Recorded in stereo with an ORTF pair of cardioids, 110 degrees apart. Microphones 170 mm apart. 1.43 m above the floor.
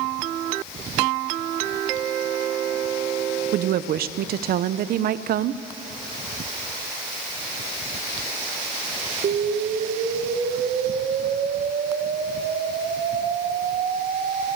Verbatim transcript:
Would you have wished me to tell him that he might come?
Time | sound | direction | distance
3.5 | a woman speaking | 65° right | 0.8 m
9.2 | an explosion | 55° right | 1.6 m